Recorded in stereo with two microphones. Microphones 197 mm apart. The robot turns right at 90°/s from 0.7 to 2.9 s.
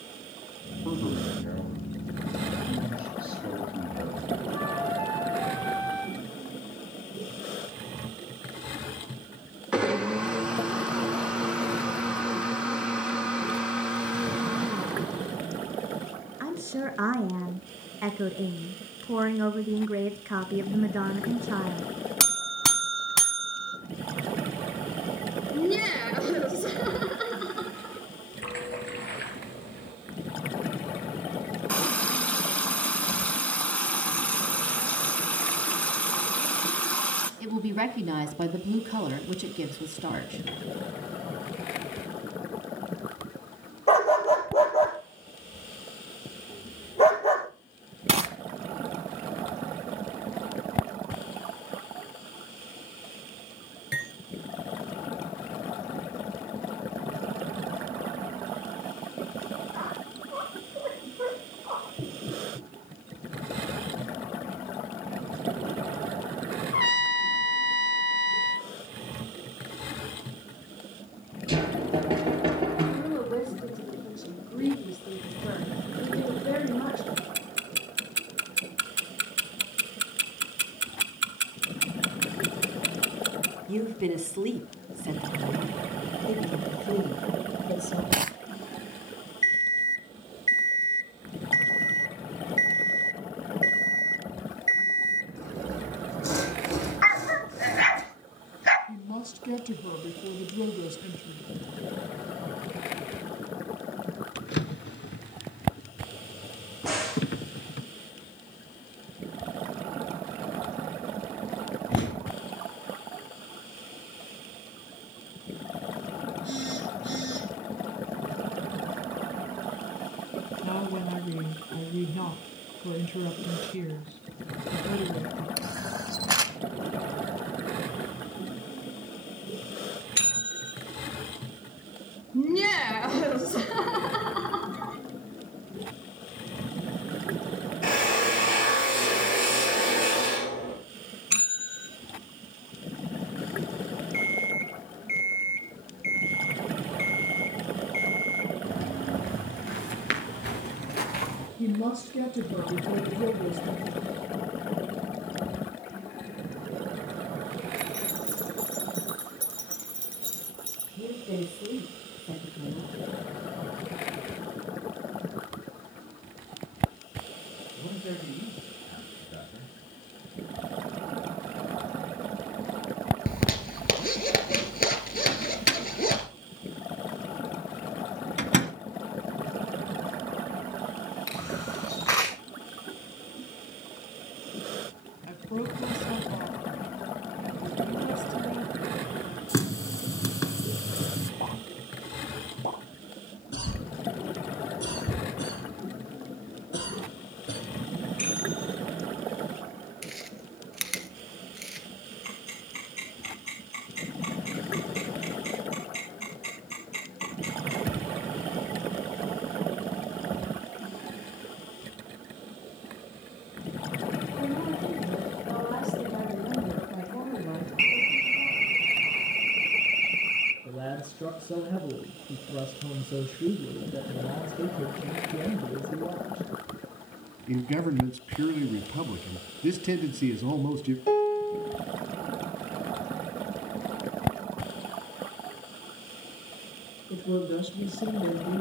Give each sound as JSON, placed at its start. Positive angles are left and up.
{"t": 0.8, "sound": "a man speaking", "azimuth_deg": 5, "distance_m": 6.5}
{"t": 4.5, "sound": "a flute", "side_deg": 20, "distance_m": 6.5}
{"t": 9.7, "sound": "a blender", "side_deg": -5, "distance_m": 1.8}
{"t": 16.4, "sound": "a woman speaking", "side_deg": -10, "distance_m": 2.5}
{"t": 22.2, "sound": "a buzzer", "side_deg": 0, "distance_m": 1.6}
{"t": 25.5, "sound": "laughter", "side_deg": 5, "distance_m": 3.5}
{"t": 28.4, "sound": "a splash", "side_deg": 60, "distance_m": 3.5}
{"t": 31.7, "sound": "a running tap", "side_deg": 10, "distance_m": 1.2}
{"t": 37.4, "sound": "a woman speaking", "side_deg": -40, "distance_m": 1.4}
{"t": 40.5, "sound": "a piano", "side_deg": -45, "distance_m": 2.0}
{"t": 43.9, "sound": "a dog barking", "side_deg": 30, "distance_m": 4.0}
{"t": 48.1, "sound": "crushing", "side_deg": -35, "distance_m": 1.1}
{"t": 53.9, "sound": "cutlery clinking", "side_deg": 55, "distance_m": 1.9}
{"t": 59.7, "sound": "a squeak", "side_deg": -20, "distance_m": 6.0}
{"t": 62.0, "sound": "knocking", "side_deg": -20, "distance_m": 5.5}
{"t": 66.7, "sound": "a trumpet", "side_deg": 65, "distance_m": 0.6}
{"t": 71.5, "sound": "knocking", "side_deg": -25, "distance_m": 3.0}
{"t": 72.9, "sound": "a woman speaking", "side_deg": 20, "distance_m": 7.0}
{"t": 77.2, "sound": "ticking", "side_deg": -75, "distance_m": 1.2}
{"t": 83.7, "sound": "a woman speaking", "side_deg": -35, "distance_m": 1.5}
{"t": 86.3, "sound": "a woman speaking", "side_deg": 60, "distance_m": 4.5}
{"t": 88.1, "sound": "crushing", "side_deg": -45, "distance_m": 0.6}
{"t": 89.4, "sound": "an alarm clock", "side_deg": 20, "distance_m": 0.6}
{"t": 95.4, "sound": "sawing", "side_deg": 15, "distance_m": 6.5}
{"t": 97.0, "sound": "a dog barking", "side_deg": 75, "distance_m": 1.1}
{"t": 98.9, "sound": "a woman speaking", "side_deg": 45, "distance_m": 1.8}
{"t": 104.3, "sound": "a drawer", "side_deg": 70, "distance_m": 0.6}
{"t": 106.8, "sound": "a crack", "side_deg": 0, "distance_m": 9.0}
{"t": 111.9, "sound": "a whoosh", "side_deg": 75, "distance_m": 1.7}
{"t": 116.4, "sound": "a phone buzzing", "side_deg": 70, "distance_m": 5.5}
{"t": 120.6, "sound": "a woman speaking", "side_deg": 40, "distance_m": 2.0}
{"t": 125.6, "sound": "a camera shutter", "side_deg": -20, "distance_m": 0.9}
{"t": 130.2, "sound": "a bell", "side_deg": 65, "distance_m": 2.5}
{"t": 132.3, "sound": "laughter", "side_deg": 5, "distance_m": 1.8}
{"t": 137.8, "sound": "a drill", "side_deg": 45, "distance_m": 6.5}
{"t": 141.3, "sound": "a bell", "side_deg": -60, "distance_m": 2.0}
{"t": 144.1, "sound": "an alarm clock", "side_deg": 35, "distance_m": 1.4}
{"t": 148.6, "sound": "footsteps", "side_deg": 85, "distance_m": 6.0}
{"t": 151.6, "sound": "a woman speaking", "side_deg": 70, "distance_m": 4.0}
{"t": 157.8, "sound": "keys jangling", "side_deg": 80, "distance_m": 4.5}
{"t": 161.0, "sound": "a woman speaking", "side_deg": 20, "distance_m": 8.5}
{"t": 167.8, "sound": "a man speaking", "side_deg": 45, "distance_m": 9.0}
{"t": 173.3, "sound": "a zipper", "side_deg": 50, "distance_m": 2.5}
{"t": 175.3, "sound": "a microwave", "side_deg": -40, "distance_m": 1.8}
{"t": 181.3, "sound": "a camera shutter", "side_deg": 15, "distance_m": 4.5}
{"t": 185.3, "sound": "a woman speaking", "side_deg": 45, "distance_m": 1.7}
{"t": 189.5, "sound": "a running tap", "side_deg": 15, "distance_m": 1.9}
{"t": 191.4, "sound": "a pop", "side_deg": 65, "distance_m": 8.5}
{"t": 193.5, "sound": "a cough", "side_deg": 60, "distance_m": 6.0}
{"t": 198.2, "sound": "a bell", "side_deg": 45, "distance_m": 3.0}
{"t": 200.0, "sound": "chewing", "side_deg": 0, "distance_m": 1.5}
{"t": 202.2, "sound": "ticking", "side_deg": 35, "distance_m": 7.5}
{"t": 207.9, "sound": "a thud", "side_deg": 55, "distance_m": 3.5}
{"t": 214.4, "sound": "a woman speaking", "side_deg": 20, "distance_m": 8.0}
{"t": 217.8, "sound": "an alarm", "side_deg": 0, "distance_m": 1.3}
{"t": 220.6, "sound": "a man speaking", "side_deg": 0, "distance_m": 4.5}
{"t": 227.5, "sound": "a man speaking", "side_deg": -40, "distance_m": 1.5}
{"t": 231.1, "sound": "a piano", "side_deg": 45, "distance_m": 2.0}
{"t": 237.1, "sound": "a woman speaking", "side_deg": 80, "distance_m": 5.5}